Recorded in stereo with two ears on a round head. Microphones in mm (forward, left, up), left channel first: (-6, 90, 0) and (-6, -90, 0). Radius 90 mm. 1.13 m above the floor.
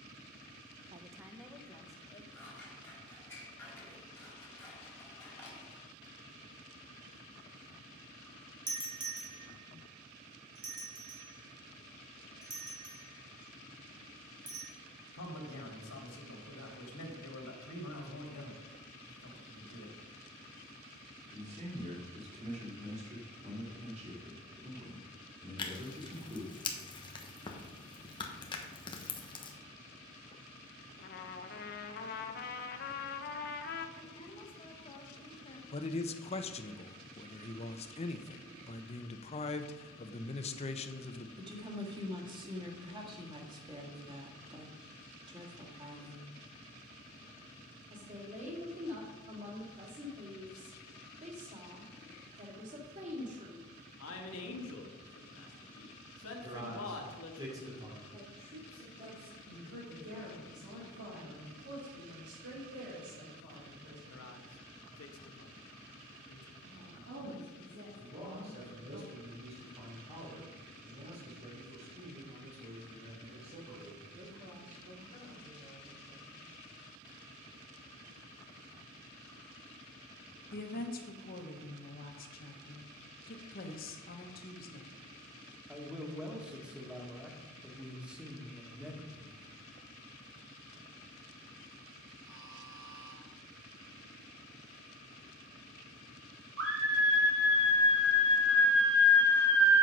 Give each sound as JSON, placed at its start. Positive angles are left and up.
{"t": 0.9, "sound": "a woman speaking", "side_deg": -30, "distance_m": 0.7}
{"t": 2.3, "sound": "scissors", "side_deg": 10, "distance_m": 3.5}
{"t": 8.7, "sound": "a doorbell", "side_deg": -20, "distance_m": 2.5}
{"t": 15.2, "sound": "a man speaking", "side_deg": 80, "distance_m": 2.5}
{"t": 21.3, "sound": "a man speaking", "side_deg": -35, "distance_m": 2.5}
{"t": 25.6, "sound": "tearing paper", "side_deg": 25, "distance_m": 1.2}
{"t": 31.0, "sound": "a trumpet", "side_deg": 50, "distance_m": 0.8}
{"t": 34.0, "sound": "a woman speaking", "side_deg": 30, "distance_m": 1.6}
{"t": 35.7, "sound": "a man speaking", "side_deg": 30, "distance_m": 0.8}
{"t": 41.4, "sound": "a woman speaking", "side_deg": -25, "distance_m": 1.8}
{"t": 47.9, "sound": "a woman speaking", "side_deg": -40, "distance_m": 2.5}
{"t": 54.0, "sound": "a man speaking", "side_deg": 75, "distance_m": 1.7}
{"t": 56.4, "sound": "a man speaking", "side_deg": -20, "distance_m": 3.0}
{"t": 58.1, "sound": "a woman speaking", "side_deg": -35, "distance_m": 2.5}
{"t": 59.5, "sound": "a woman speaking", "side_deg": -85, "distance_m": 4.5}
{"t": 64.1, "sound": "a man speaking", "side_deg": 80, "distance_m": 1.3}
{"t": 66.6, "sound": "a woman speaking", "side_deg": -65, "distance_m": 2.0}
{"t": 68.0, "sound": "a man speaking", "side_deg": -35, "distance_m": 4.5}
{"t": 74.1, "sound": "a woman speaking", "side_deg": -40, "distance_m": 5.0}
{"t": 80.5, "sound": "a woman speaking", "side_deg": 45, "distance_m": 1.3}
{"t": 85.7, "sound": "a man speaking", "side_deg": -5, "distance_m": 1.6}
{"t": 92.3, "sound": "a buzzer", "side_deg": -15, "distance_m": 3.5}
{"t": 96.6, "sound": "a scream", "side_deg": -65, "distance_m": 3.0}